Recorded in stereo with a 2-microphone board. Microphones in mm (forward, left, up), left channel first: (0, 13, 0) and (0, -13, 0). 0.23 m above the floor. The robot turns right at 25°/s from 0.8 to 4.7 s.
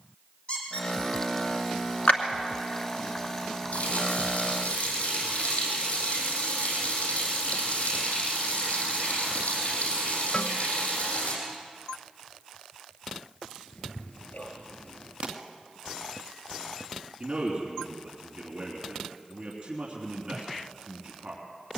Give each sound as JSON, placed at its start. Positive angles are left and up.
{"t": 0.5, "sound": "a squeak", "side_deg": 35, "distance_m": 5.0}
{"t": 2.1, "sound": "a clap", "side_deg": 65, "distance_m": 2.5}
{"t": 3.7, "sound": "a running tap", "side_deg": 70, "distance_m": 7.0}
{"t": 10.3, "sound": "a cowbell", "side_deg": 45, "distance_m": 0.9}
{"t": 13.7, "sound": "ticking", "side_deg": 65, "distance_m": 5.5}
{"t": 15.2, "sound": "a pop", "side_deg": -55, "distance_m": 2.5}
{"t": 17.2, "sound": "a man speaking", "side_deg": -55, "distance_m": 3.0}